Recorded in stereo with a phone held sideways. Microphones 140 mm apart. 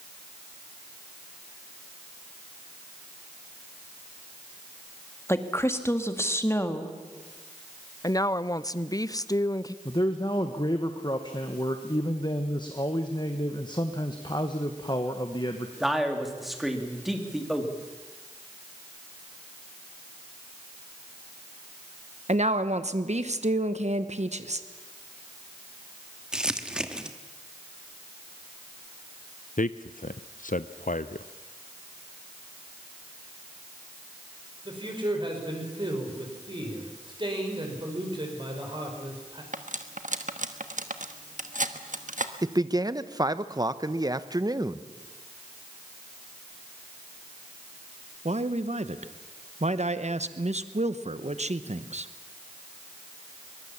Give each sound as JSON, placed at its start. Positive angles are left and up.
{"t": 5.3, "sound": "a woman speaking", "side_deg": 20, "distance_m": 1.8}
{"t": 8.0, "sound": "a woman speaking", "side_deg": 25, "distance_m": 0.6}
{"t": 9.8, "sound": "a man speaking", "side_deg": 30, "distance_m": 1.3}
{"t": 15.8, "sound": "a man speaking", "side_deg": 0, "distance_m": 3.0}
{"t": 22.3, "sound": "a woman speaking", "side_deg": -55, "distance_m": 1.1}
{"t": 26.3, "sound": "crumpling", "side_deg": -5, "distance_m": 1.2}
{"t": 29.6, "sound": "a man speaking", "side_deg": 70, "distance_m": 0.6}
{"t": 34.6, "sound": "a man speaking", "side_deg": -35, "distance_m": 5.5}
{"t": 39.5, "sound": "cutlery clinking", "side_deg": -65, "distance_m": 1.2}
{"t": 42.4, "sound": "a man speaking", "side_deg": -25, "distance_m": 0.8}
{"t": 48.2, "sound": "a man speaking", "side_deg": -55, "distance_m": 0.9}